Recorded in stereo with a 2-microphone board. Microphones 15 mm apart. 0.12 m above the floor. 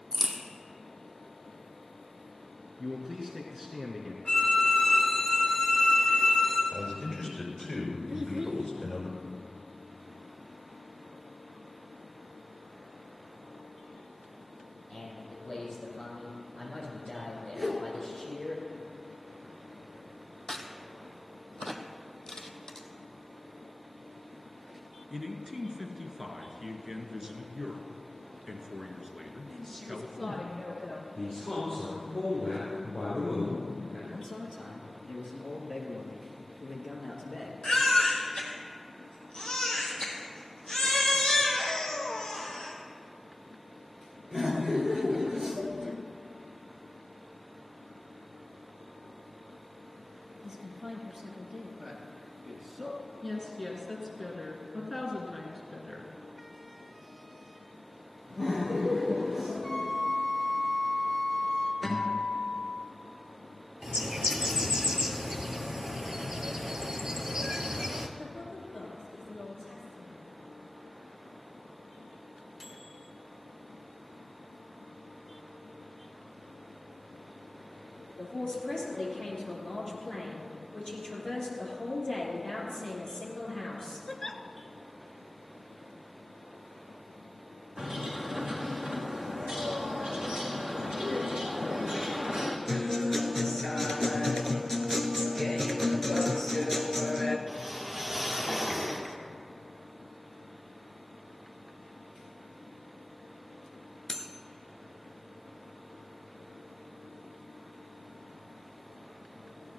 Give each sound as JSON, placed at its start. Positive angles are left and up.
{"t": 0.1, "sound": "a crack", "side_deg": -40, "distance_m": 1.7}
{"t": 2.8, "sound": "a man speaking", "side_deg": -10, "distance_m": 1.1}
{"t": 4.2, "sound": "a violin", "side_deg": 75, "distance_m": 5.0}
{"t": 6.7, "sound": "a man speaking", "side_deg": 40, "distance_m": 5.5}
{"t": 8.1, "sound": "a child speaking", "side_deg": -40, "distance_m": 0.8}
{"t": 14.9, "sound": "a man speaking", "side_deg": 65, "distance_m": 5.0}
{"t": 17.6, "sound": "a whoosh", "side_deg": 20, "distance_m": 1.9}
{"t": 20.5, "sound": "a crack", "side_deg": 45, "distance_m": 1.2}
{"t": 25.1, "sound": "a man speaking", "side_deg": -35, "distance_m": 1.3}
{"t": 29.5, "sound": "a woman speaking", "side_deg": 45, "distance_m": 4.0}
{"t": 31.1, "sound": "a man speaking", "side_deg": 55, "distance_m": 4.0}
{"t": 34.1, "sound": "a man speaking", "side_deg": 55, "distance_m": 2.5}
{"t": 37.6, "sound": "a baby crying", "side_deg": 70, "distance_m": 2.5}
{"t": 44.3, "sound": "laughter", "side_deg": -50, "distance_m": 1.6}
{"t": 50.4, "sound": "a woman speaking", "side_deg": -35, "distance_m": 2.5}
{"t": 51.8, "sound": "a man speaking", "side_deg": -20, "distance_m": 2.0}
{"t": 53.2, "sound": "a woman speaking", "side_deg": 25, "distance_m": 1.7}
{"t": 58.3, "sound": "laughter", "side_deg": -5, "distance_m": 3.5}
{"t": 59.6, "sound": "a flute", "side_deg": 50, "distance_m": 1.1}
{"t": 61.8, "sound": "a guitar", "side_deg": 40, "distance_m": 4.5}
{"t": 63.8, "sound": "a bird", "side_deg": -45, "distance_m": 1.0}
{"t": 68.2, "sound": "a woman speaking", "side_deg": 70, "distance_m": 4.0}
{"t": 72.6, "sound": "a microwave", "side_deg": -15, "distance_m": 1.7}
{"t": 78.2, "sound": "a man speaking", "side_deg": 55, "distance_m": 3.5}
{"t": 84.1, "sound": "a giggle", "side_deg": 40, "distance_m": 0.7}
{"t": 87.8, "sound": "a bird", "side_deg": -75, "distance_m": 2.0}
{"t": 92.7, "sound": "a guitar", "side_deg": 30, "distance_m": 1.2}
{"t": 97.5, "sound": "a whoosh", "side_deg": -20, "distance_m": 1.4}
{"t": 104.1, "sound": "cutlery clinking", "side_deg": 40, "distance_m": 1.0}